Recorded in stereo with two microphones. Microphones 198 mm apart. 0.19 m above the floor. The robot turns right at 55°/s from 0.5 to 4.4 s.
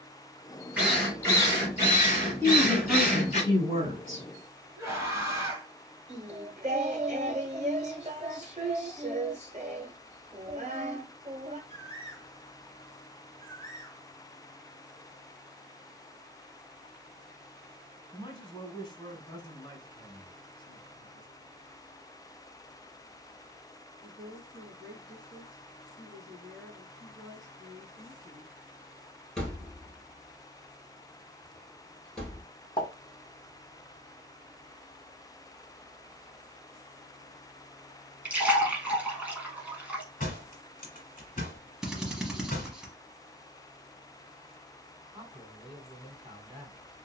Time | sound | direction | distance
0.8 | a drill | 10° right | 2 m
2.4 | a woman speaking | 160° left | 1.7 m
4.8 | a scream | 15° right (ahead or behind) | 2 m
6.1 | singing | 40° right (ahead or behind) | 1.0 m
11.7 | a bird | 30° right (ahead or behind) | 1.4 m
18.1 | a man speaking | 25° left (ahead or behind) | 1.1 m
24.0 | a woman speaking | centre (ahead or behind) | 2.5 m
29.4 | a thud | 5° left (ahead or behind) | 1.6 m
32.8 | a pop | 25° left (ahead or behind) | 1.5 m
38.2 | a splash | 10° right (ahead or behind) | 1.1 m
40.2 | a door slam | 40° left (ahead or behind) | 1.3 m
41.8 | a drill | centre (ahead or behind) | 1.2 m
45.1 | a man speaking | 30° right (ahead or behind) | 1.7 m